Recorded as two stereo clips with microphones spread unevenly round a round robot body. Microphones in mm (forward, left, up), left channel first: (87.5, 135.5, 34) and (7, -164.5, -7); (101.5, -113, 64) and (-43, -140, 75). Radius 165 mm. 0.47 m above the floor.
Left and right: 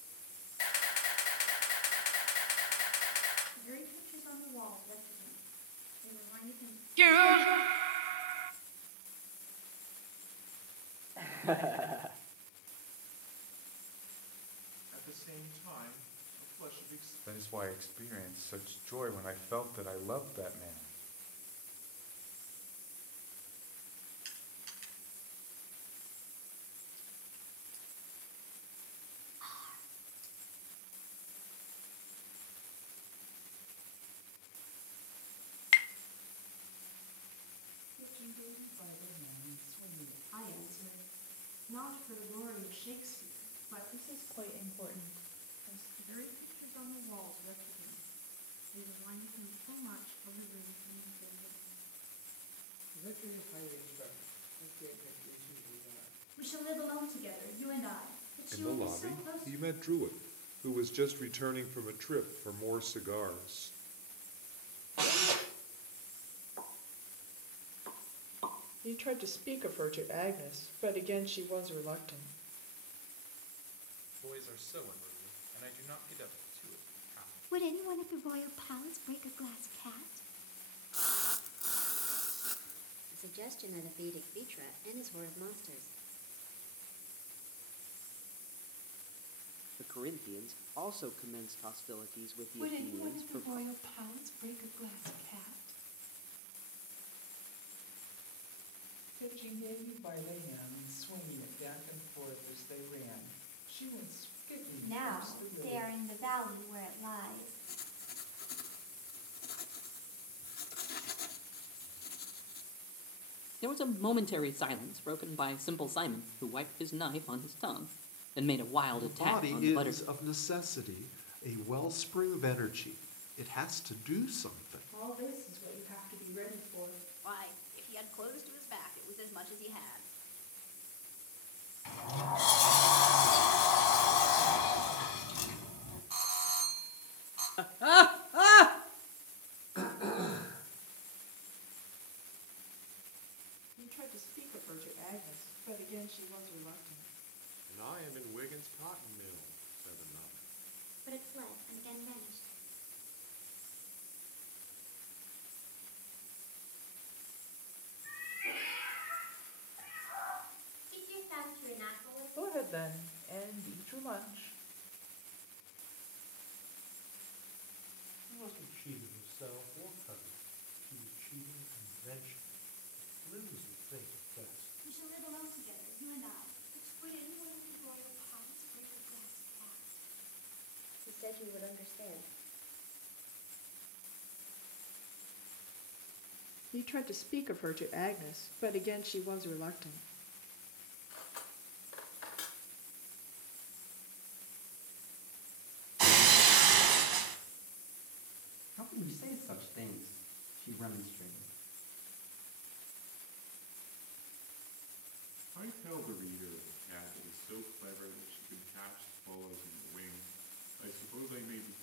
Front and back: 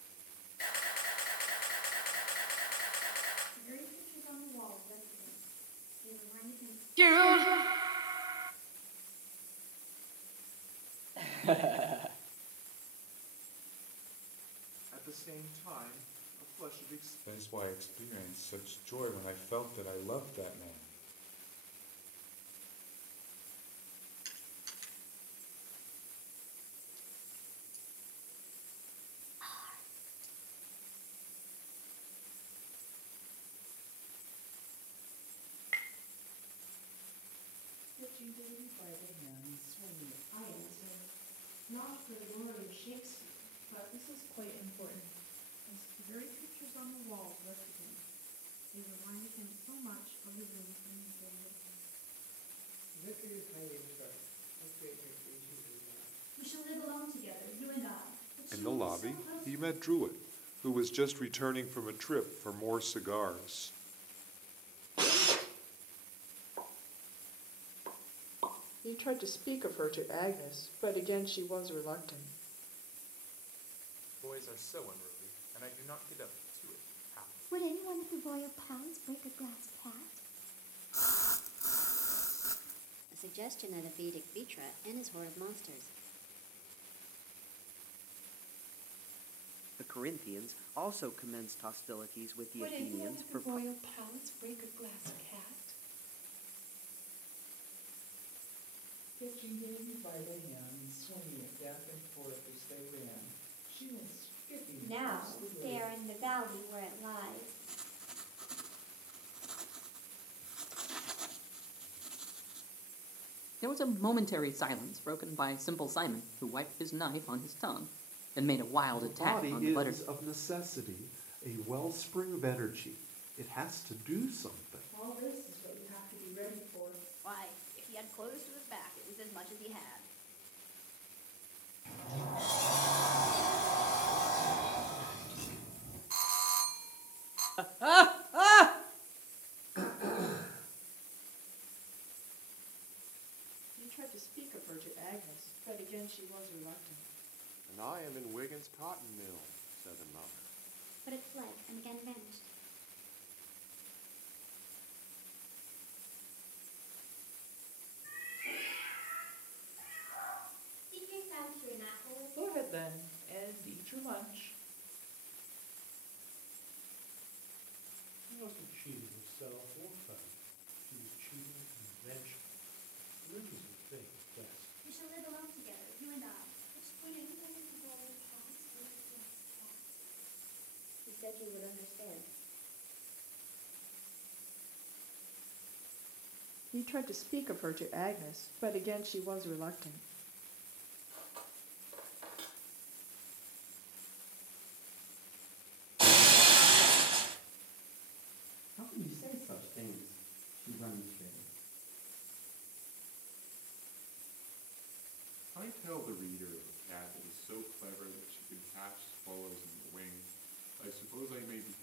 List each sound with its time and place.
0.6 s a camera shutter: 45° left, 3.5 m
3.6 s a woman speaking: 20° left, 5.5 m
7.0 s singing: 110° right, 0.7 m
11.2 s laughter: 170° right, 0.8 m
14.9 s a man speaking: 105° right, 6 m
17.3 s a man speaking: 25° right, 1.9 m
24.2 s crushing: 105° right, 5 m
29.4 s whispering: 85° right, 4 m
35.7 s tapping: 90° left, 0.6 m
38.0 s a woman speaking: 145° right, 4.5 m
40.3 s a woman speaking: 15° right, 7.5 m
43.9 s a woman speaking: straight ahead, 2.5 m
46.0 s a woman speaking: 130° right, 5.5 m
52.9 s a man speaking: straight ahead, 7.5 m
56.4 s a woman speaking: 30° left, 8 m
58.5 s a man speaking: 75° right, 1.2 m
65.0 s a drill: 110° right, 5 m
66.6 s a pop: 150° right, 2 m
68.8 s a woman speaking: 40° right, 1.8 m
74.2 s a man speaking: 55° right, 2 m
77.5 s a woman speaking: 60° left, 1.0 m
80.9 s a splash: 30° right, 1.0 m
83.1 s a woman speaking: 155° right, 1.1 m
89.8 s a man speaking: 105° right, 0.7 m
92.6 s a woman speaking: 135° right, 2.5 m
95.0 s a microwave: 45° left, 2.5 m
99.2 s a woman speaking: 55° left, 4 m
104.8 s a woman speaking: 125° right, 4 m
107.6 s writing: 100° left, 0.8 m
113.6 s a man speaking: 5° left, 0.8 m
118.9 s a man speaking: 115° left, 1.1 m
124.9 s a woman speaking: 15° left, 7 m
127.2 s a man speaking: 85° left, 1.5 m
131.8 s a sliding door: 70° left, 1.5 m
136.1 s a doorbell: 170° right, 2.5 m
137.6 s a scream: 95° left, 0.7 m
139.8 s throat clearing: straight ahead, 5.5 m
143.8 s a woman speaking: 135° right, 3.5 m
147.7 s a man speaking: 105° right, 1.2 m
151.1 s a woman speaking: 150° right, 1.4 m
158.0 s a cat meowing: 15° left, 10 m
160.9 s a woman speaking: 45° left, 7 m
162.4 s a woman speaking: 160° left, 1.7 m
168.3 s a man speaking: 165° left, 3 m
174.8 s a woman speaking: 155° right, 3.5 m
177.0 s a woman speaking: 50° left, 6 m
181.1 s a woman speaking: 15° left, 2.5 m
186.7 s a woman speaking: 130° left, 0.8 m
191.1 s cutlery clinking: 130° left, 1.1 m
196.0 s breaking glass: 115° right, 2.5 m
198.8 s a man speaking: 55° left, 3 m
205.6 s a man speaking: 115° right, 5.5 m